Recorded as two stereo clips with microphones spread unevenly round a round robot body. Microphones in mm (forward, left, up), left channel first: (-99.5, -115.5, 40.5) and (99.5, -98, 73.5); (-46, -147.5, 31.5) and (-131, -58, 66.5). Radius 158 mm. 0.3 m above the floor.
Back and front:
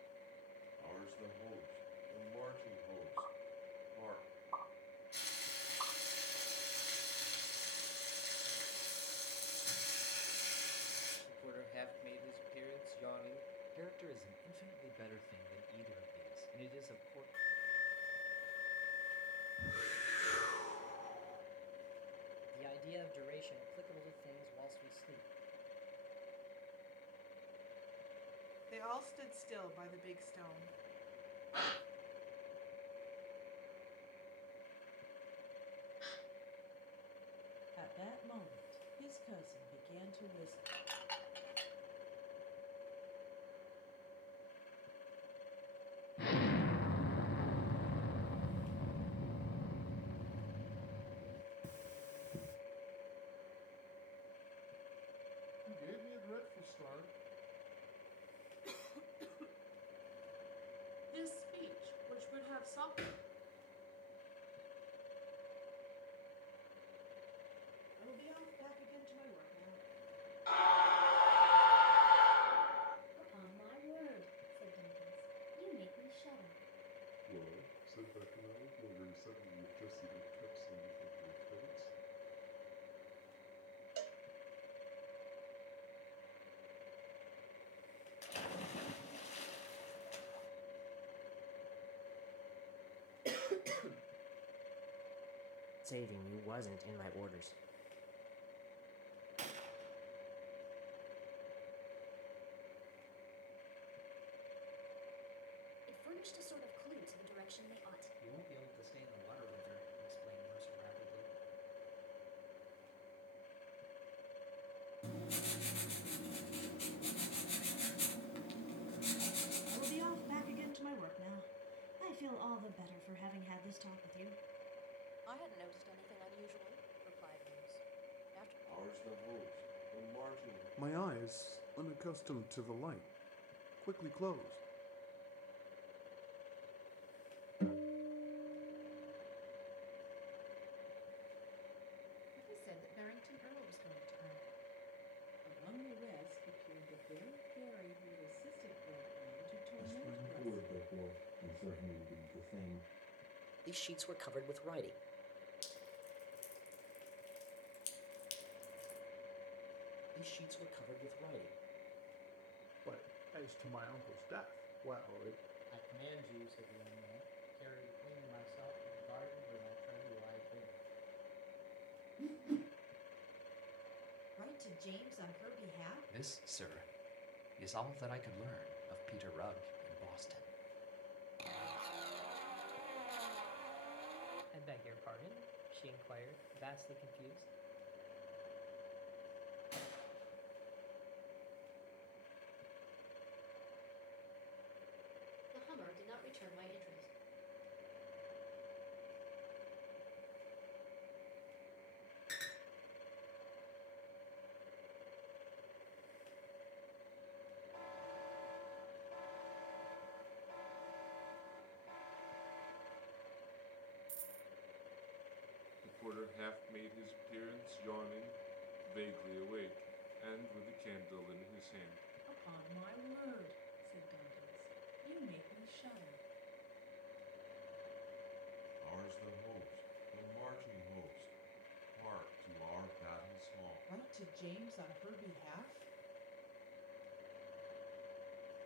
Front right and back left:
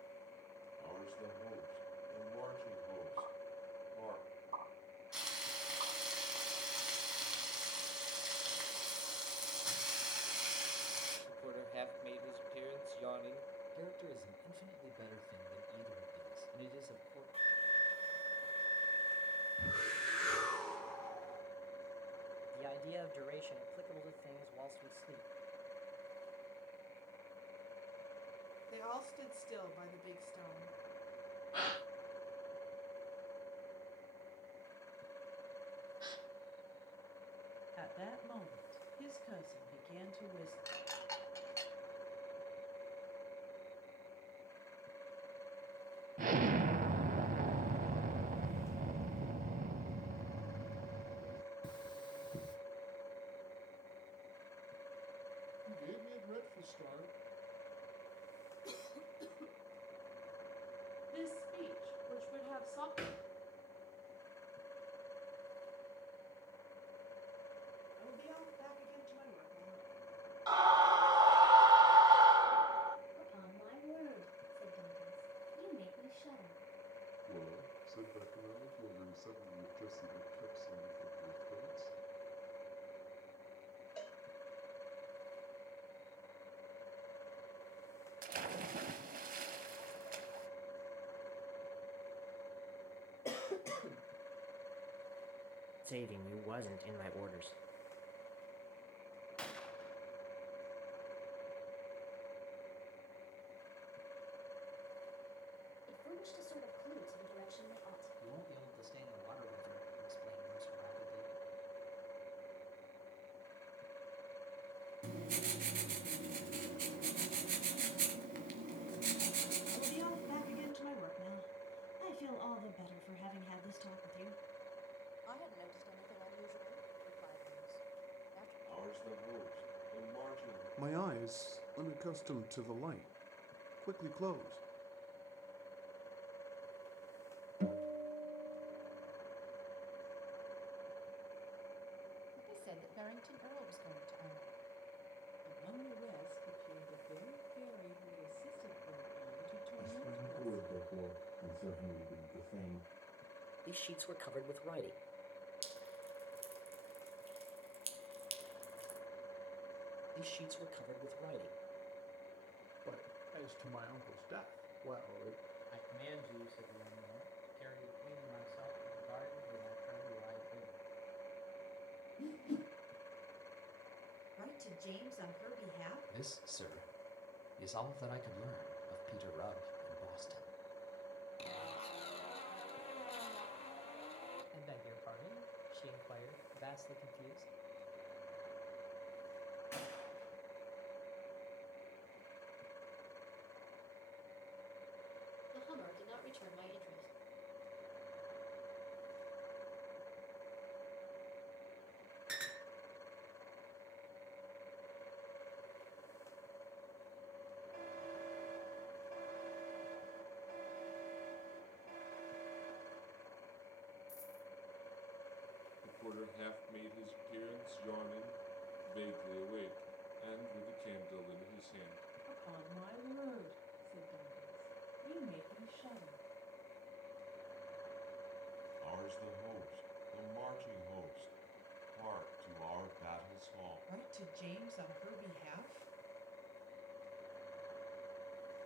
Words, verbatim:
Ours the hose, the marching hose. Mark. The porter half made his appearance, yawning. Character is an infinitely better thing than either of these, and it is of course. The idea of duration applicable to things whilst we sleep. They all stood still by the big stone. At that moment, his cousin began to whistle. You gave me a breakfast start. This speech, which would have supper. I will be off back again to my work now. Upon my word, said Jenkins, you make me shudder. Well, said Beckenham, while we were suddenly with Jessie and Peps on the front of the plates. Saving you wasn't in my orders. It furnished a sort of clue to the direction they ought. You won't be able to stay in the water with her, explained Mercer rapidly. I will be off back again to my work now. I feel all the better for having had this talk with you. I hadn't noticed anything unusual, replied Bruce. After ours the hose, the marching. My eyes, unaccustomed to the light, quickly closed. He said that Barrington Earl was going to earn. Among the rest appeared the very fairy who assisted Broadway to torment us. And certainly be the same. These sheets were covered with writing. These sheets were covered with writing. But as to my uncle's death, well, it... I command you, said the young man, to carry the queen and myself to the garden where my friend lies hidden. Write to James on her behalf? This, sir, is all that I could learn of Peter Rugg in Boston. I beg your pardon? She inquired, vastly confused. The Hummer did not return my interest. The porter half made his appearance, yawning, vaguely awake, and with a candle in his hand. Upon my word, said Jenkins, you make me shudder. Ours the host, the marching host. Hark to our battle's hall. Write to James on her behalf?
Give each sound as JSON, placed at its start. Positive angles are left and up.
{"t": 0.8, "sound": "a man speaking", "azimuth_deg": -95, "distance_m": 6.0}
{"t": 3.2, "sound": "a pop", "azimuth_deg": 90, "distance_m": 3.5}
{"t": 5.1, "sound": "frying", "azimuth_deg": -140, "distance_m": 6.0}
{"t": 11.3, "sound": "a man speaking", "azimuth_deg": 170, "distance_m": 1.4}
{"t": 13.8, "sound": "a man speaking", "azimuth_deg": 110, "distance_m": 1.2}
{"t": 17.3, "sound": "a flute", "azimuth_deg": 175, "distance_m": 2.5}
{"t": 19.6, "sound": "a whoosh", "azimuth_deg": -125, "distance_m": 4.0}
{"t": 22.5, "sound": "a man speaking", "azimuth_deg": -145, "distance_m": 1.5}
{"t": 28.7, "sound": "a woman speaking", "azimuth_deg": -90, "distance_m": 3.0}
{"t": 31.5, "sound": "a gasp", "azimuth_deg": -100, "distance_m": 7.5}
{"t": 36.0, "sound": "a gasp", "azimuth_deg": -170, "distance_m": 3.0}
{"t": 37.8, "sound": "a woman speaking", "azimuth_deg": -120, "distance_m": 1.9}
{"t": 40.7, "sound": "dishes clattering", "azimuth_deg": -100, "distance_m": 1.5}
{"t": 46.2, "sound": "an explosion", "azimuth_deg": 145, "distance_m": 1.0}
{"t": 51.6, "sound": "cutlery clinking", "azimuth_deg": -95, "distance_m": 4.0}
{"t": 55.7, "sound": "a man speaking", "azimuth_deg": 110, "distance_m": 1.9}
{"t": 58.6, "sound": "a cough", "azimuth_deg": -95, "distance_m": 2.5}
{"t": 61.1, "sound": "a woman speaking", "azimuth_deg": 30, "distance_m": 2.0}
{"t": 63.0, "sound": "a thud", "azimuth_deg": -130, "distance_m": 5.0}
{"t": 68.0, "sound": "a woman speaking", "azimuth_deg": -110, "distance_m": 9.5}
{"t": 70.5, "sound": "a scream", "azimuth_deg": -160, "distance_m": 1.9}
{"t": 73.2, "sound": "a woman speaking", "azimuth_deg": -110, "distance_m": 7.5}
{"t": 77.3, "sound": "a man speaking", "azimuth_deg": -160, "distance_m": 4.0}
{"t": 84.0, "sound": "a cowbell", "azimuth_deg": 35, "distance_m": 0.5}
{"t": 88.2, "sound": "a splash", "azimuth_deg": 130, "distance_m": 1.0}
{"t": 93.2, "sound": "a cough", "azimuth_deg": -20, "distance_m": 1.0}
{"t": 95.8, "sound": "a man speaking", "azimuth_deg": -135, "distance_m": 0.9}
{"t": 99.4, "sound": "a gunshot", "azimuth_deg": -15, "distance_m": 1.0}
{"t": 105.9, "sound": "a woman speaking", "azimuth_deg": 10, "distance_m": 1.9}
{"t": 108.2, "sound": "a man speaking", "azimuth_deg": -165, "distance_m": 4.0}
{"t": 115.0, "sound": "writing", "azimuth_deg": 125, "distance_m": 2.0}
{"t": 119.7, "sound": "a woman speaking", "azimuth_deg": -45, "distance_m": 2.5}
{"t": 125.3, "sound": "a woman speaking", "azimuth_deg": -90, "distance_m": 1.7}
{"t": 128.7, "sound": "a man speaking", "azimuth_deg": -100, "distance_m": 8.5}
{"t": 130.8, "sound": "a man speaking", "azimuth_deg": -155, "distance_m": 0.9}
{"t": 137.6, "sound": "a guitar", "azimuth_deg": 140, "distance_m": 4.5}
{"t": 142.4, "sound": "a woman speaking", "azimuth_deg": -170, "distance_m": 2.5}
{"t": 145.4, "sound": "a woman speaking", "azimuth_deg": -90, "distance_m": 5.5}
{"t": 149.8, "sound": "a man speaking", "azimuth_deg": -110, "distance_m": 9.0}
{"t": 153.7, "sound": "a man speaking", "azimuth_deg": -95, "distance_m": 1.3}
{"t": 155.6, "sound": "dripping", "azimuth_deg": 170, "distance_m": 1.8}
{"t": 160.2, "sound": "a man speaking", "azimuth_deg": 140, "distance_m": 1.8}
{"t": 162.8, "sound": "a man speaking", "azimuth_deg": 80, "distance_m": 0.9}
{"t": 165.7, "sound": "a man speaking", "azimuth_deg": -115, "distance_m": 2.5}
{"t": 172.2, "sound": "a whoosh", "azimuth_deg": -80, "distance_m": 4.0}
{"t": 174.4, "sound": "a woman speaking", "azimuth_deg": -105, "distance_m": 5.5}
{"t": 176.1, "sound": "a man speaking", "azimuth_deg": -90, "distance_m": 2.5}
{"t": 181.4, "sound": "a zipper", "azimuth_deg": -60, "distance_m": 2.5}
{"t": 184.5, "sound": "a man speaking", "azimuth_deg": -85, "distance_m": 2.0}
{"t": 189.7, "sound": "a gunshot", "azimuth_deg": -115, "distance_m": 6.0}
{"t": 195.5, "sound": "a woman speaking", "azimuth_deg": -90, "distance_m": 8.5}
{"t": 202.3, "sound": "a clink", "azimuth_deg": -145, "distance_m": 3.0}
{"t": 207.7, "sound": "a buzzer", "azimuth_deg": 125, "distance_m": 4.5}
{"t": 214.1, "sound": "a dropped coin", "azimuth_deg": -5, "distance_m": 0.8}
{"t": 215.8, "sound": "a man speaking", "azimuth_deg": -80, "distance_m": 3.0}
{"t": 222.3, "sound": "a woman speaking", "azimuth_deg": 50, "distance_m": 2.5}
{"t": 228.8, "sound": "a man speaking", "azimuth_deg": 160, "distance_m": 2.5}
{"t": 233.9, "sound": "a woman speaking", "azimuth_deg": 120, "distance_m": 2.5}